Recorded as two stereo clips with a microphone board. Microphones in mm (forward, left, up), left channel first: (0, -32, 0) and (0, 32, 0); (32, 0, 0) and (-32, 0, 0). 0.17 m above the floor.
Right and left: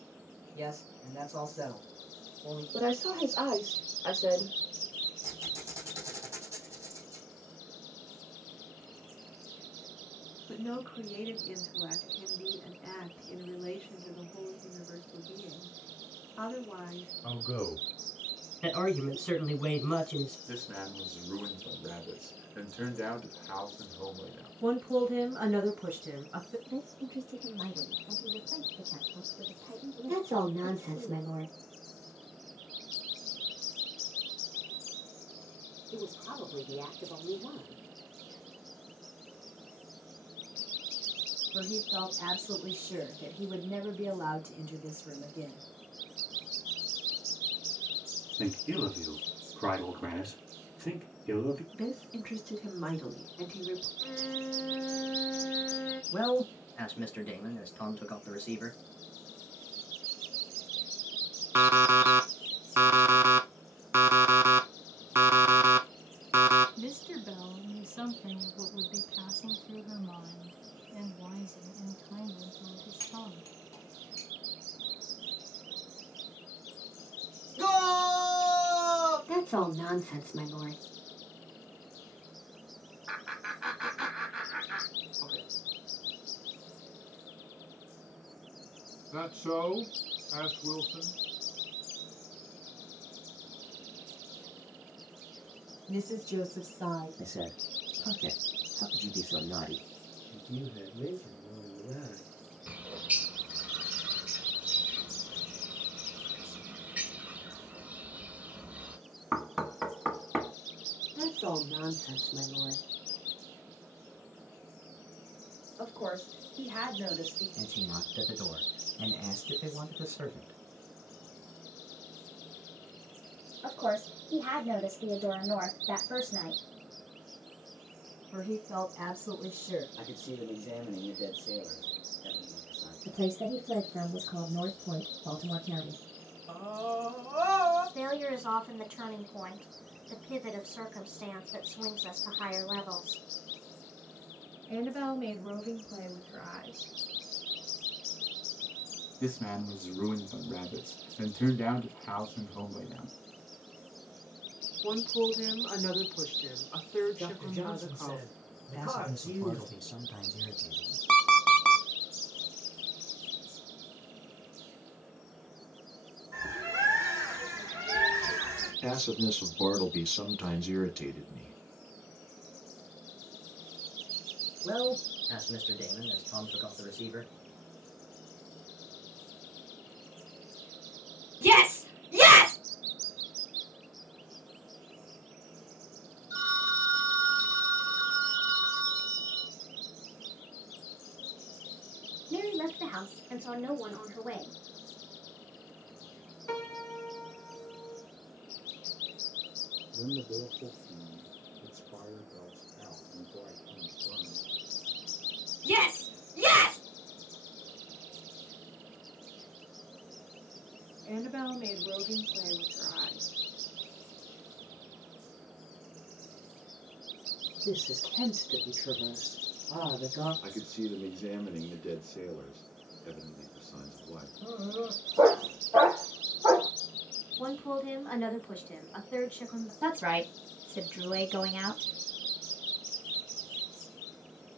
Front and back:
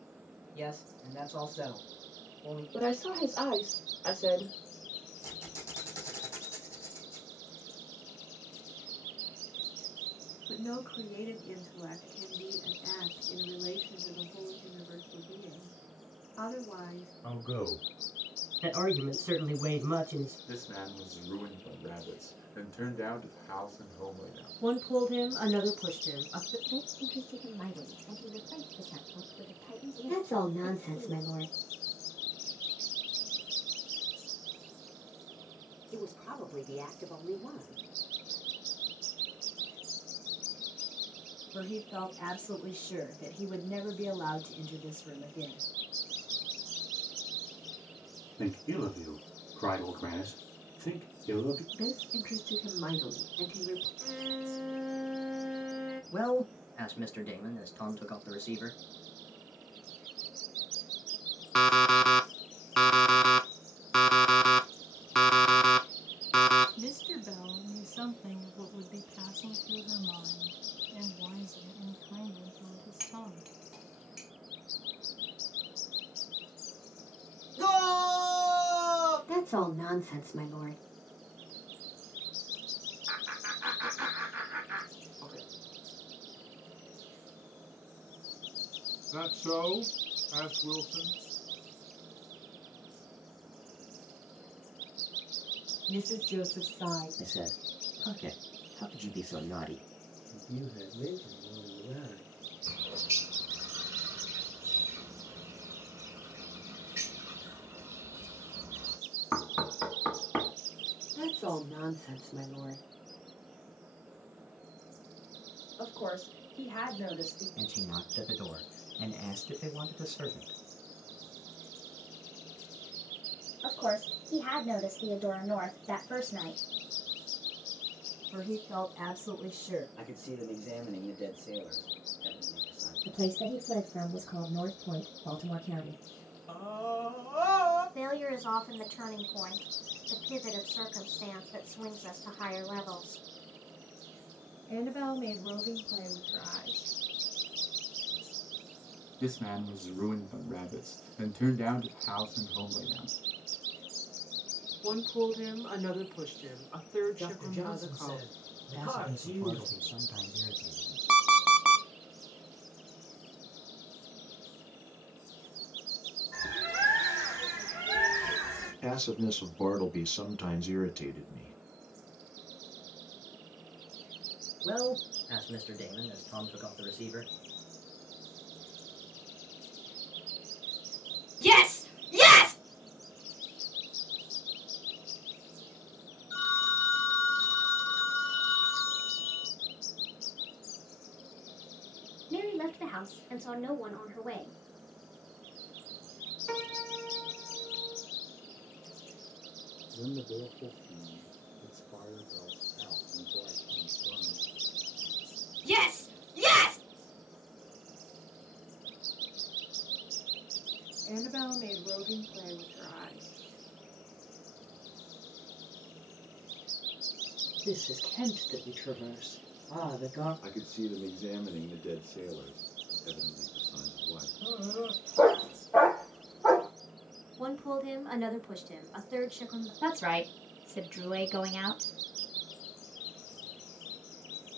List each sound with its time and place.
0.6 s a man speaking: 65° left, 2.5 m
2.7 s a woman speaking: 55° left, 3.5 m
5.2 s a squeak: 50° left, 3.5 m
10.5 s a woman speaking: 20° right, 1.6 m
17.2 s a man speaking: 45° right, 1.6 m
18.6 s a man speaking: 155° right, 1.4 m
20.5 s a man speaking: 15° left, 1.9 m
24.6 s a woman speaking: 100° left, 1.3 m
26.7 s a woman speaking: 70° left, 3.5 m
30.1 s a woman speaking: 55° left, 2.5 m
35.9 s a woman speaking: 70° left, 3.5 m
41.5 s a woman speaking: 60° left, 1.9 m
48.4 s a man speaking: 10° left, 1.6 m
51.7 s a woman speaking: straight ahead, 1.7 m
54.0 s a violin: 115° right, 0.6 m
56.1 s a man speaking: 40° right, 1.3 m
61.5 s an alarm clock: 80° left, 0.6 m
66.8 s a woman speaking: 120° left, 1.1 m
73.0 s cutlery clinking: 95° right, 1.0 m
77.6 s a shout: 20° left, 2 m
79.3 s a woman speaking: 25° right, 1.7 m
83.1 s laughter: 160° left, 1.3 m
89.1 s a man speaking: 120° left, 1.7 m
95.9 s a woman speaking: 70° left, 3 m
97.2 s a man speaking: 80° left, 2.5 m
100.3 s a man speaking: 40° right, 1.7 m
102.7 s a bird: 150° left, 0.7 m
109.3 s knocking: straight ahead, 1.0 m
111.2 s a woman speaking: 45° left, 2.5 m
115.8 s a woman speaking: 35° left, 2 m
117.6 s a man speaking: 85° left, 1.4 m
123.6 s a woman speaking: 60° left, 2 m
128.3 s a woman speaking: 95° left, 1.7 m
130.0 s a man speaking: 60° left, 3 m
133.1 s a woman speaking: 40° left, 3 m
136.5 s a scream: 45° left, 3 m
137.9 s a woman speaking: 35° left, 1.4 m
144.7 s a woman speaking: 10° left, 2 m
149.2 s a man speaking: 60° right, 1.8 m
154.8 s a woman speaking: 40° right, 1.2 m
157.2 s a man speaking: 35° left, 2.5 m
158.7 s a man speaking: 165° right, 1.3 m
161.1 s an alarm clock: 135° right, 0.6 m
166.3 s a bird: 45° left, 3 m
168.8 s a man speaking: 25° right, 1.0 m
174.6 s a man speaking: 60° left, 2.5 m
181.4 s a shout: 85° left, 1.3 m
186.3 s a phone ringing: 55° left, 3 m
192.3 s a woman speaking: 55° left, 1.1 m
196.5 s a piano: 75° right, 1.0 m
199.9 s a man speaking: 50° left, 2.5 m
205.7 s a shout: 95° left, 1.2 m
211.1 s a woman speaking: 25° left, 1.9 m
217.7 s a woman speaking: 70° left, 3 m
220.4 s a man speaking: 15° right, 1.7 m
224.4 s a dog barking: 70° left, 3 m
227.4 s a woman speaking: 110° right, 1.1 m
229.8 s a woman speaking: 105° left, 1.4 m